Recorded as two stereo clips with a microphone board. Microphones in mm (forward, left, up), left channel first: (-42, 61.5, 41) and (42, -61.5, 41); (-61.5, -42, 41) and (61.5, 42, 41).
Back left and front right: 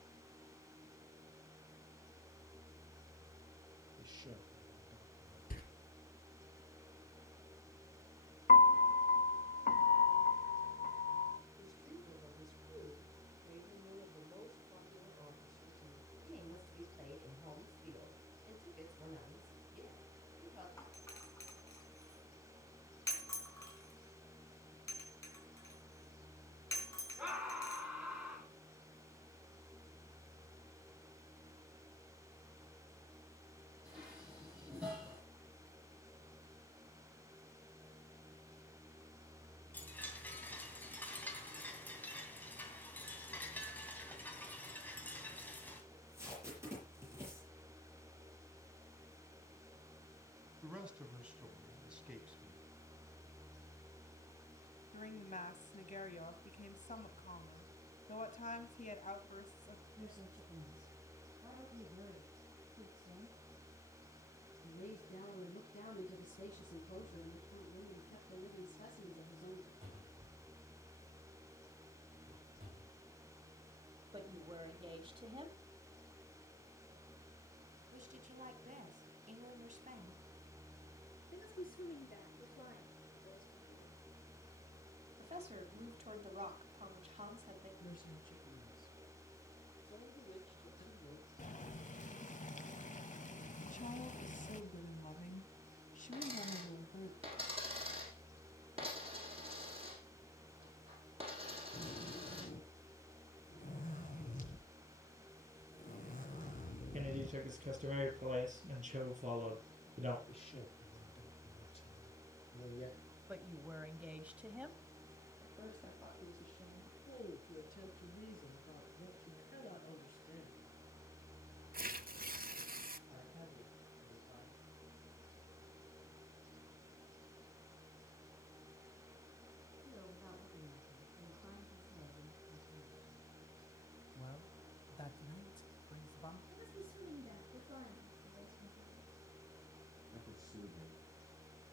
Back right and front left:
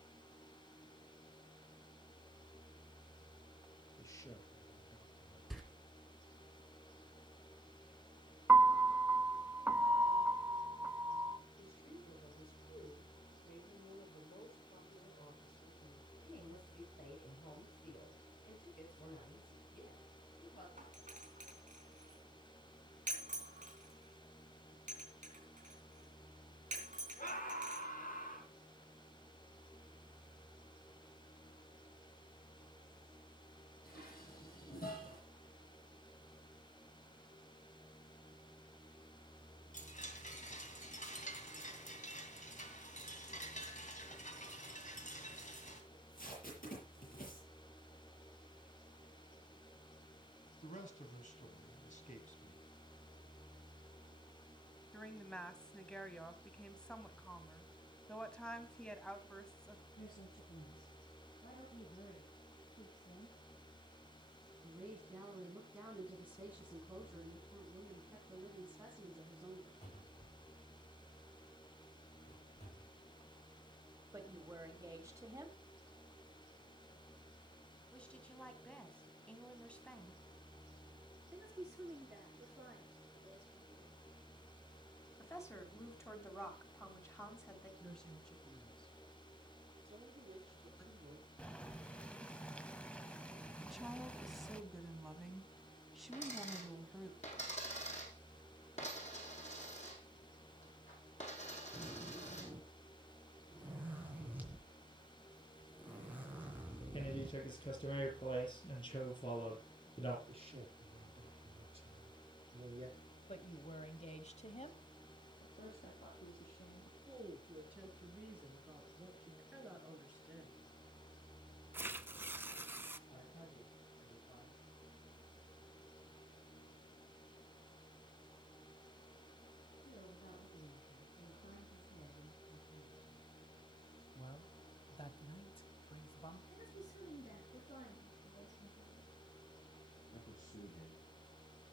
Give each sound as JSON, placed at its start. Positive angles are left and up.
{"t": 4.0, "sound": "a man speaking", "azimuth_deg": -95, "distance_m": 1.9}
{"t": 5.5, "sound": "a door slam", "azimuth_deg": 125, "distance_m": 2.5}
{"t": 8.5, "sound": "a piano", "azimuth_deg": 110, "distance_m": 0.6}
{"t": 11.6, "sound": "a woman speaking", "azimuth_deg": -145, "distance_m": 7.0}
{"t": 16.1, "sound": "a woman speaking", "azimuth_deg": -145, "distance_m": 7.5}
{"t": 20.8, "sound": "a doorbell", "azimuth_deg": 60, "distance_m": 3.5}
{"t": 27.2, "sound": "a scream", "azimuth_deg": -140, "distance_m": 3.5}
{"t": 33.9, "sound": "dishes clattering", "azimuth_deg": -140, "distance_m": 8.5}
{"t": 39.7, "sound": "a chime", "azimuth_deg": -160, "distance_m": 2.5}
{"t": 45.9, "sound": "tape being pulled", "azimuth_deg": -130, "distance_m": 7.0}
{"t": 50.6, "sound": "a man speaking", "azimuth_deg": -135, "distance_m": 1.9}
{"t": 54.9, "sound": "a woman speaking", "azimuth_deg": 130, "distance_m": 1.5}
{"t": 60.0, "sound": "a woman speaking", "azimuth_deg": -140, "distance_m": 6.5}
{"t": 61.4, "sound": "a woman speaking", "azimuth_deg": -120, "distance_m": 3.5}
{"t": 64.6, "sound": "a woman speaking", "azimuth_deg": 110, "distance_m": 2.5}
{"t": 69.8, "sound": "a cupboard door", "azimuth_deg": -105, "distance_m": 8.5}
{"t": 74.1, "sound": "a woman speaking", "azimuth_deg": -25, "distance_m": 1.5}
{"t": 77.9, "sound": "a woman speaking", "azimuth_deg": -65, "distance_m": 2.0}
{"t": 81.3, "sound": "a woman speaking", "azimuth_deg": 115, "distance_m": 7.0}
{"t": 85.2, "sound": "a woman speaking", "azimuth_deg": -80, "distance_m": 2.0}
{"t": 87.8, "sound": "a woman speaking", "azimuth_deg": 130, "distance_m": 4.0}
{"t": 89.8, "sound": "a woman speaking", "azimuth_deg": 75, "distance_m": 4.0}
{"t": 91.4, "sound": "boiling", "azimuth_deg": 135, "distance_m": 0.9}
{"t": 93.6, "sound": "a woman speaking", "azimuth_deg": 125, "distance_m": 1.9}
{"t": 96.1, "sound": "a dropped coin", "azimuth_deg": -105, "distance_m": 4.5}
{"t": 101.7, "sound": "a zipper", "azimuth_deg": 110, "distance_m": 3.0}
{"t": 106.9, "sound": "a man speaking", "azimuth_deg": -90, "distance_m": 5.5}
{"t": 110.3, "sound": "a man speaking", "azimuth_deg": 80, "distance_m": 4.5}
{"t": 113.3, "sound": "a woman speaking", "azimuth_deg": -135, "distance_m": 1.4}
{"t": 115.4, "sound": "a woman speaking", "azimuth_deg": -150, "distance_m": 6.0}
{"t": 117.1, "sound": "a woman speaking", "azimuth_deg": 115, "distance_m": 5.0}
{"t": 121.7, "sound": "tearing paper", "azimuth_deg": -40, "distance_m": 0.5}
{"t": 123.1, "sound": "a man speaking", "azimuth_deg": -125, "distance_m": 6.5}
{"t": 129.8, "sound": "a woman speaking", "azimuth_deg": -135, "distance_m": 2.5}
{"t": 134.2, "sound": "a man speaking", "azimuth_deg": 170, "distance_m": 1.5}
{"t": 136.5, "sound": "a woman speaking", "azimuth_deg": -110, "distance_m": 3.5}
{"t": 140.1, "sound": "a man speaking", "azimuth_deg": -120, "distance_m": 4.0}